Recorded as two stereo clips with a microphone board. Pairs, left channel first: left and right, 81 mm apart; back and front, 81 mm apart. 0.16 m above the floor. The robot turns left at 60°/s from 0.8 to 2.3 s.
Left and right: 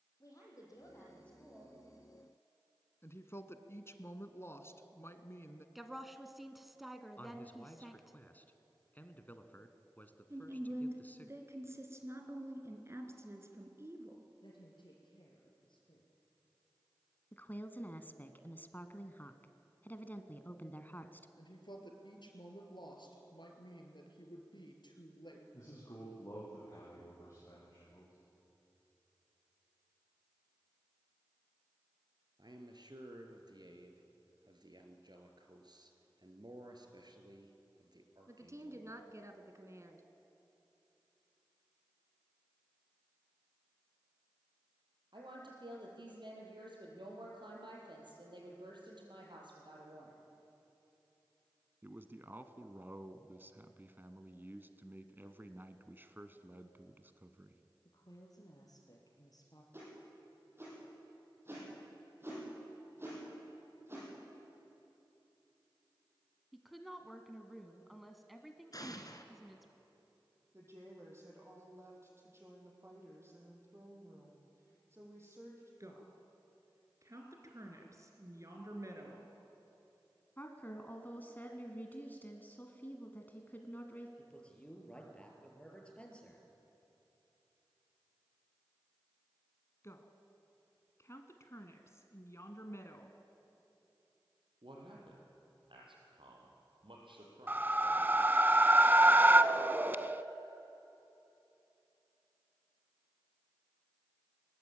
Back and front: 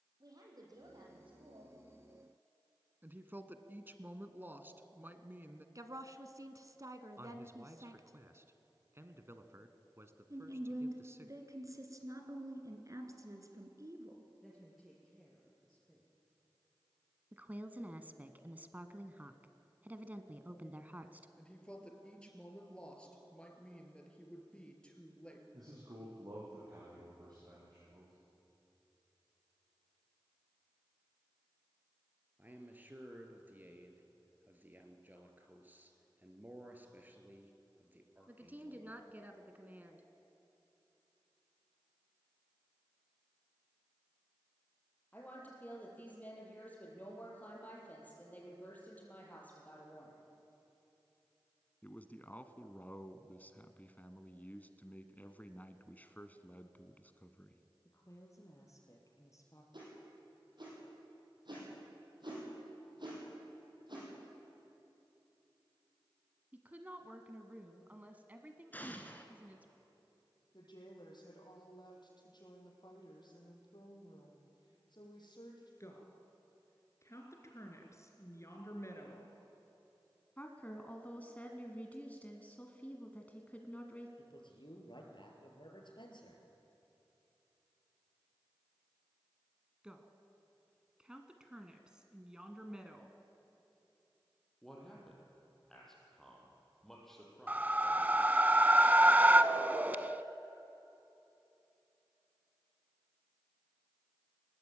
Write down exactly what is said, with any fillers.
and he felt that each moment lost might mean that Gavroche was seen to stagger, On then his he wife's sank. request, Emma de Villefort was the first to give Remembering the signal. they consist not only in abstinence from evil. Let him take care of his fate. The quails and aspic and the sparkling hawk had evidently opened their hearts to and he felt that each moment lost might mean that he would be too late. Missus Gould loved the patio of her Spanish boat. I am assured of the aid of the angelic hosts, and more especially of the But the team did not get up at the command. I want to feel that these men of yours would no more climb my fence than they would burst into my house without a warrant. It was the awful row this happy family used to make every night which first led to the discovery. The quails and aspic and the sparkling. He could not work in a room unless everything was in its. The jailers had all left to join the fighters in the throne room, so we searched. Go. Count the turnips in yonder meadow. Parker, although sadly reduced and so feeble that he could not raise. It puts you right back with Herbert Spencer. Go. Count the turnips in yonder meadow. What happened? Asked Tom, much surprised.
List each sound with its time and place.
0.2 s a woman speaking: 40° left, 5 m; by 1.8 s 15° right, 5 m
3.0 s a woman speaking: 50° left, 1.3 m
5.8 s a woman speaking: 5° right, 1.3 m
7.2 s a man speaking: 35° left, 1.4 m
10.3 s a woman speaking: 40° right, 2.5 m
14.4 s a woman speaking: 85° left, 4 m
17.3 s a woman speaking: 50° left, 1.2 m
21.4 s a woman speaking: 100° left, 3.5 m
25.5 s a man speaking: 40° left, 5.5 m
32.4 s a man speaking: 70° right, 2.5 m
38.3 s a woman speaking: 60° right, 1.6 m
45.1 s a woman speaking: 110° right, 5.5 m
51.8 s a man speaking: 130° right, 1.1 m
57.9 s a woman speaking: 130° left, 3 m
59.7 s a whoosh: 30° right, 7 m
66.5 s a woman speaking: straight ahead, 1.2 m
68.7 s an explosion: 115° left, 1.8 m
70.5 s a woman speaking: 150° right, 5 m
75.8 s a woman speaking: 130° right, 2.5 m
80.4 s a woman speaking: 130° left, 1.6 m
84.2 s a man speaking: 165° left, 4 m
89.8 s a woman speaking: 75° left, 1.3 m
94.6 s a man speaking: 95° right, 4.5 m
97.5 s a whoosh: 50° right, 0.6 m